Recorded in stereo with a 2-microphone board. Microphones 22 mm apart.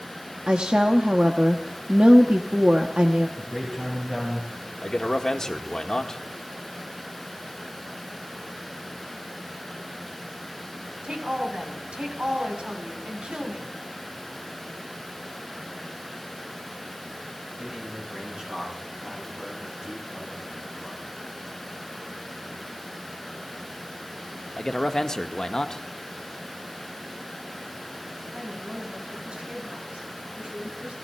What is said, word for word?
I shall, however, know before I near... Great turn down. I get a rough answer, do I not? Take all then, take all, I tell you, and kill me. Leading the range off, I burn deep I get a rough answer, do I not?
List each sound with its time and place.
0.5 s a woman speaking: 55° right (ahead or behind), 1.0 m
3.4 s a man speaking: 20° right (ahead or behind), 5 m
4.8 s a man speaking: 20° left (ahead or behind), 1.7 m
11.0 s a woman speaking: 55° right (ahead or behind), 3 m
17.6 s a man speaking: 35° right (ahead or behind), 8 m
24.6 s a man speaking: 25° left (ahead or behind), 0.8 m
28.3 s a woman speaking: 75° right (ahead or behind), 10 m